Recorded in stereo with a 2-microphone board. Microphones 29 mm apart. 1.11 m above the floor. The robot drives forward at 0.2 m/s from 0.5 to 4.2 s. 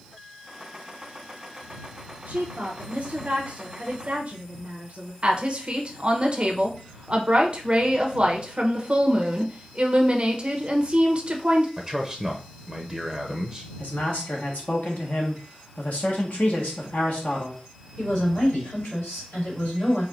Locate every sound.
2.3 s a woman speaking: 50° right (ahead or behind), 0.8 m; by 5.1 s 40° right (ahead or behind), 1.0 m
5.2 s a woman speaking: 35° right (ahead or behind), 1.0 m
11.8 s a man speaking: centre (ahead or behind), 0.6 m
13.8 s a man speaking: 65° left (ahead or behind), 1.5 m
18.0 s a woman speaking: 80° left, 3.5 m